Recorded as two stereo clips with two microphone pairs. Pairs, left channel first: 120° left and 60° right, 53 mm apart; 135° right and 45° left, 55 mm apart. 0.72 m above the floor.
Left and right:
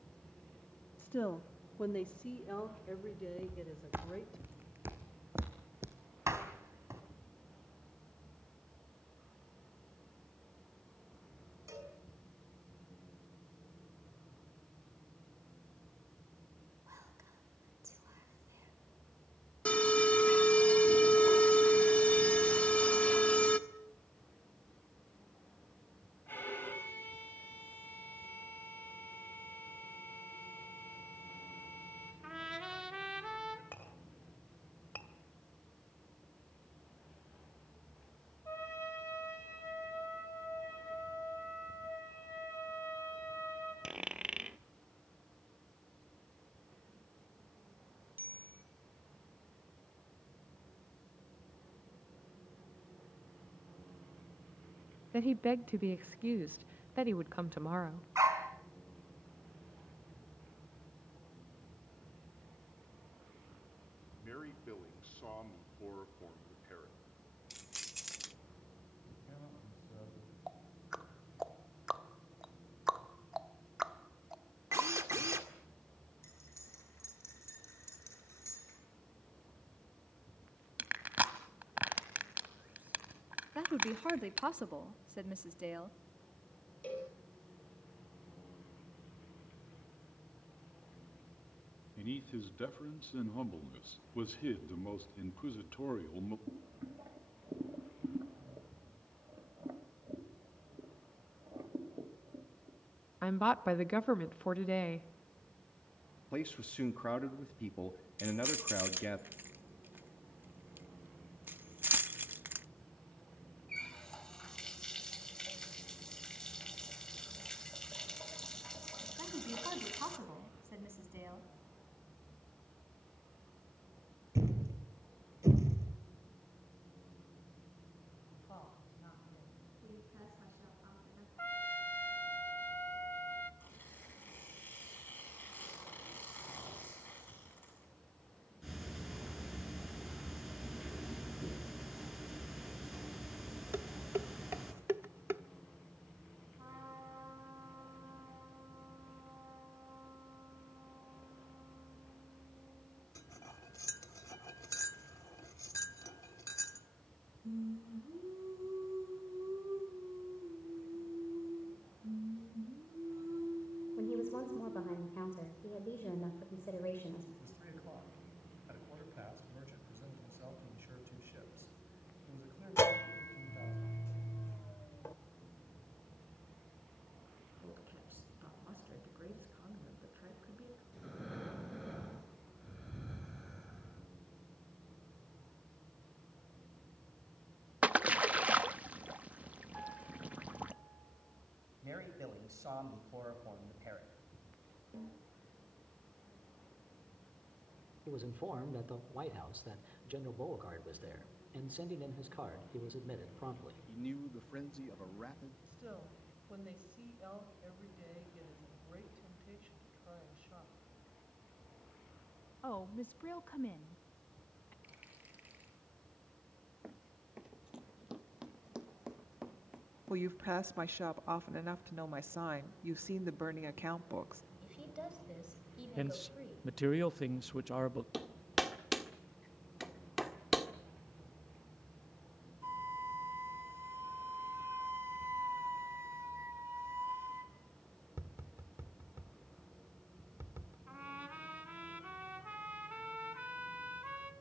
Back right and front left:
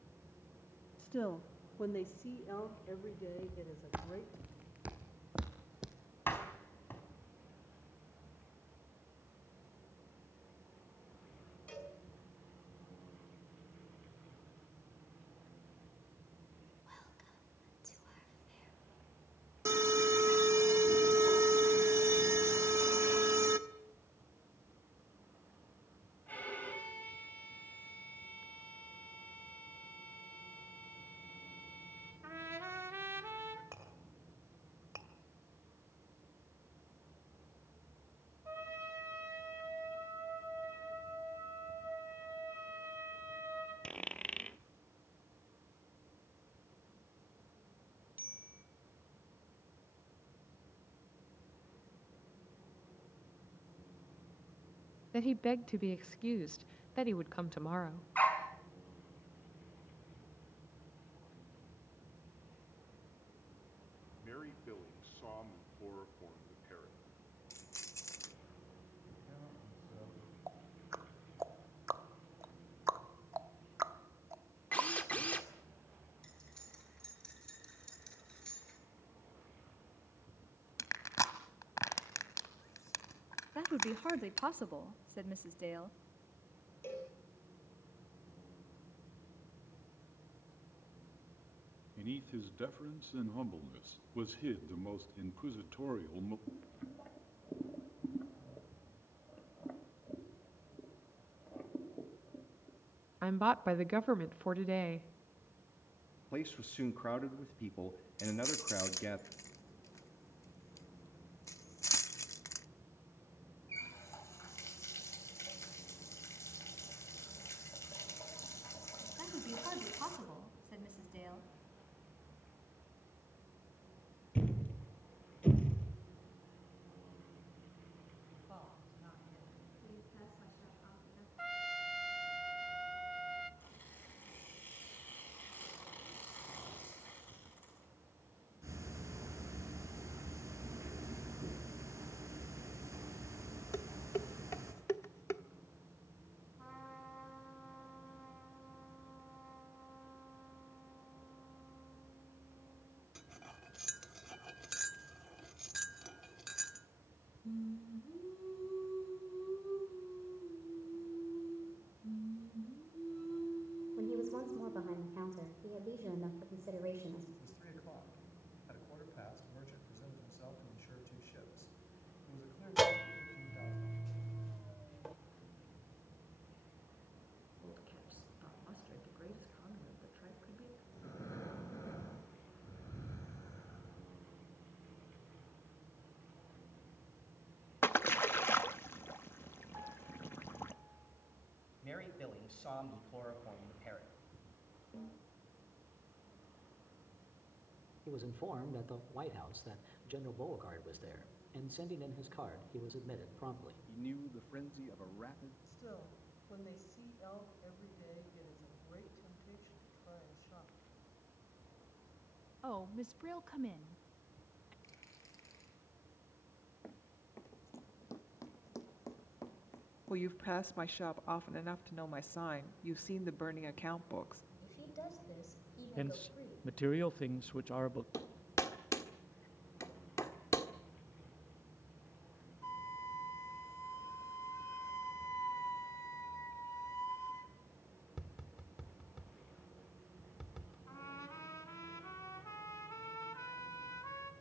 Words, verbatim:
Still, when they see elk every day, it is a great that he begged to be excused, that he would come tomorrow. Mary Billings saw him and chloroformed the parrot. That would be hardly possible, said Missus Dale. Beneath his deference and humbleness was hid the most inquisitorial mo- I'm bought by the government for today. The place was soon crowded with people, and another crowd gathered. That would be hardly possible, said Missus Dale. When he was once more behind the counter, he had leisure enough for consideration. It was three o'clock. At a quarter past, the merchant presented himself to insure two ships. It was a clear bill for fifteen thousand. Old Ketch thought mustard the greatest condiment the tribe could be. Mary Billings saw me chloroform the parrot. He was informed at the White House that General Beauregard was there, and sending in his card, he was admitted promptly. He knew the frenzy of a rapid... Still, when they see elk every day, it is a great temptation to try and shop. Oh, Miss Brill, come in. Well, you've passed my shop often enough to know my sign. You've seen the burning account books. If he does this, he may Hence, go free. Material things which are book.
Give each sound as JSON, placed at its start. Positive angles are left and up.
{"t": 1.0, "sound": "a woman speaking", "azimuth_deg": 165, "distance_m": 0.8}
{"t": 3.4, "sound": "footsteps", "azimuth_deg": -5, "distance_m": 3.5}
{"t": 6.3, "sound": "a door slam", "azimuth_deg": -85, "distance_m": 3.5}
{"t": 11.7, "sound": "a cowbell", "azimuth_deg": -65, "distance_m": 5.5}
{"t": 16.9, "sound": "whispering", "azimuth_deg": -50, "distance_m": 2.5}
{"t": 19.6, "sound": "an alarm", "azimuth_deg": 60, "distance_m": 1.3}
{"t": 26.3, "sound": "a violin", "azimuth_deg": 170, "distance_m": 5.0}
{"t": 32.2, "sound": "a trumpet", "azimuth_deg": 15, "distance_m": 2.5}
{"t": 33.7, "sound": "a clink", "azimuth_deg": 70, "distance_m": 1.8}
{"t": 38.5, "sound": "a trumpet", "azimuth_deg": 85, "distance_m": 10.0}
{"t": 43.8, "sound": "a dropped coin", "azimuth_deg": -100, "distance_m": 0.7}
{"t": 48.2, "sound": "a bicycle bell", "azimuth_deg": -10, "distance_m": 4.0}
{"t": 55.1, "sound": "a woman speaking", "azimuth_deg": -60, "distance_m": 0.6}
{"t": 58.1, "sound": "a dog barking", "azimuth_deg": -70, "distance_m": 2.5}
{"t": 64.2, "sound": "a man speaking", "azimuth_deg": 180, "distance_m": 2.0}
{"t": 67.5, "sound": "keys jangling", "azimuth_deg": -140, "distance_m": 0.6}
{"t": 69.0, "sound": "a man speaking", "azimuth_deg": 90, "distance_m": 4.0}
{"t": 70.5, "sound": "ticking", "azimuth_deg": 15, "distance_m": 0.6}
{"t": 74.7, "sound": "a drill", "azimuth_deg": -70, "distance_m": 2.5}
{"t": 76.2, "sound": "cutlery clinking", "azimuth_deg": 150, "distance_m": 8.0}
{"t": 80.8, "sound": "crushing", "azimuth_deg": -115, "distance_m": 1.6}
{"t": 83.5, "sound": "a woman speaking", "azimuth_deg": 0, "distance_m": 0.8}
{"t": 86.8, "sound": "a cowbell", "azimuth_deg": -175, "distance_m": 7.0}
{"t": 92.0, "sound": "a man speaking", "azimuth_deg": 75, "distance_m": 1.3}
{"t": 96.5, "sound": "boiling", "azimuth_deg": -55, "distance_m": 1.5}
{"t": 103.2, "sound": "a woman speaking", "azimuth_deg": 65, "distance_m": 0.6}
{"t": 106.3, "sound": "a man speaking", "azimuth_deg": 180, "distance_m": 1.3}
{"t": 108.2, "sound": "keys jangling", "azimuth_deg": -105, "distance_m": 0.5}
{"t": 113.7, "sound": "a running tap", "azimuth_deg": -160, "distance_m": 2.5}
{"t": 119.2, "sound": "a woman speaking", "azimuth_deg": -20, "distance_m": 5.0}
{"t": 124.3, "sound": "a thud", "azimuth_deg": -65, "distance_m": 2.0}
{"t": 128.3, "sound": "a woman speaking", "azimuth_deg": 130, "distance_m": 4.0}
{"t": 129.8, "sound": "a woman speaking", "azimuth_deg": -90, "distance_m": 9.0}
{"t": 131.4, "sound": "a trumpet", "azimuth_deg": 130, "distance_m": 1.1}
{"t": 133.6, "sound": "tearing paper", "azimuth_deg": 175, "distance_m": 6.5}
{"t": 138.6, "sound": "ticking", "azimuth_deg": 25, "distance_m": 9.5}
{"t": 143.7, "sound": "dishes clattering", "azimuth_deg": -100, "distance_m": 0.9}
{"t": 146.6, "sound": "a trumpet", "azimuth_deg": -45, "distance_m": 7.0}
{"t": 153.2, "sound": "cutlery clinking", "azimuth_deg": 130, "distance_m": 1.0}
{"t": 157.4, "sound": "singing", "azimuth_deg": -60, "distance_m": 6.0}
{"t": 164.0, "sound": "a woman speaking", "azimuth_deg": 80, "distance_m": 3.5}
{"t": 167.4, "sound": "a man speaking", "azimuth_deg": -95, "distance_m": 5.5}
{"t": 172.8, "sound": "a bell", "azimuth_deg": 135, "distance_m": 0.5}
{"t": 177.6, "sound": "a woman speaking", "azimuth_deg": -10, "distance_m": 7.0}
{"t": 180.9, "sound": "breathing", "azimuth_deg": -150, "distance_m": 5.0}
{"t": 187.8, "sound": "a splash", "azimuth_deg": -105, "distance_m": 0.6}
{"t": 189.7, "sound": "a piano", "azimuth_deg": 15, "distance_m": 8.5}
{"t": 191.8, "sound": "a man speaking", "azimuth_deg": -65, "distance_m": 5.0}
{"t": 194.9, "sound": "a snare drum", "azimuth_deg": -85, "distance_m": 9.0}
{"t": 198.1, "sound": "a man speaking", "azimuth_deg": -5, "distance_m": 2.5}
{"t": 203.9, "sound": "a man speaking", "azimuth_deg": -165, "distance_m": 0.9}
{"t": 205.7, "sound": "a woman speaking", "azimuth_deg": -125, "distance_m": 4.5}
{"t": 212.6, "sound": "a woman speaking", "azimuth_deg": 95, "distance_m": 0.6}
{"t": 214.8, "sound": "a rattle", "azimuth_deg": -120, "distance_m": 7.0}
{"t": 216.8, "sound": "running footsteps", "azimuth_deg": -110, "distance_m": 0.7}
{"t": 220.1, "sound": "a woman speaking", "azimuth_deg": -85, "distance_m": 0.9}
{"t": 224.6, "sound": "a woman speaking", "azimuth_deg": -130, "distance_m": 4.5}
{"t": 226.0, "sound": "a man speaking", "azimuth_deg": -125, "distance_m": 0.5}
{"t": 228.1, "sound": "hammering", "azimuth_deg": -145, "distance_m": 1.7}
{"t": 232.6, "sound": "a flute", "azimuth_deg": -100, "distance_m": 2.0}
{"t": 238.2, "sound": "tapping", "azimuth_deg": -30, "distance_m": 2.5}
{"t": 240.9, "sound": "a trumpet", "azimuth_deg": -120, "distance_m": 2.5}